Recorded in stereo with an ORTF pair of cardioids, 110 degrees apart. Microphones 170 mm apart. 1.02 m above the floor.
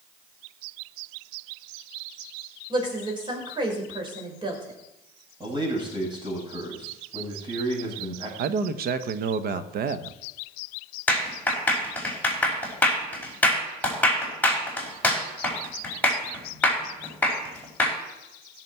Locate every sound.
2.7 s a woman speaking: 30° right, 4.5 m
5.4 s a man speaking: 30° right, 6.5 m
8.4 s a man speaking: 70° right, 1.0 m
11.1 s a clap: 10° left, 5 m